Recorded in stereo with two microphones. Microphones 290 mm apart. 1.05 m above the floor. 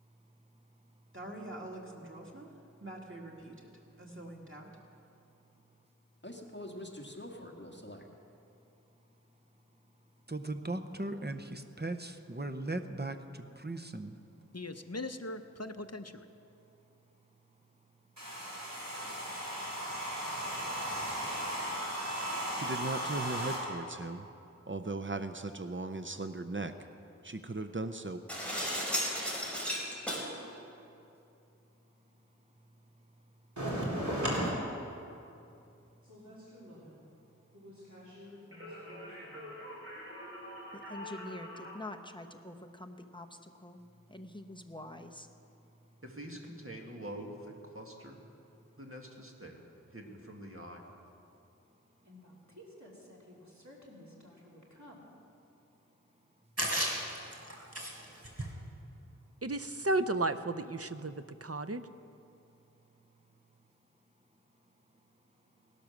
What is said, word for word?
Daria Alexandrovna? Matvey repeated, as though in doubt. I suppose Mister Snowford will select. So the doctor and his pets were led back to prison. He is Minister Plenipotentiary. She did not turn her head towards him, although having such a long and slender neck, she could have done so. Sylvester Levin, who was cashier The engineer did not try to overcome the obstacle, and he was wise. If these contain a low, thick cluster, the nest is thick, hidden from the eye. And Bautista said he was certain his daughter would come. It is so delightful that you should live at the cottage.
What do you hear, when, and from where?
1.1 s a woman speaking: 45° right (ahead or behind), 2 m
6.2 s a man speaking: 40° left (ahead or behind), 1.6 m
10.3 s a man speaking: 35° right (ahead or behind), 0.7 m
14.5 s a man speaking: 60° left (ahead or behind), 0.7 m
18.2 s a hair dryer: 65° right (ahead or behind), 4.5 m
22.6 s a man speaking: 40° right (ahead or behind), 0.5 m
28.3 s dishes clattering: 5° left (ahead or behind), 3.5 m
33.6 s a bell: 80° right, 3 m
36.0 s a woman speaking: 70° right (ahead or behind), 3.5 m
38.5 s singing: 50° right (ahead or behind), 3.5 m
40.7 s a woman speaking: 15° left (ahead or behind), 0.8 m
46.0 s a man speaking: 45° right (ahead or behind), 1.9 m
52.0 s a woman speaking: 70° right (ahead or behind), 3 m
56.6 s a splash: 55° right (ahead or behind), 2.5 m
59.4 s a woman speaking: 55° right (ahead or behind), 0.5 m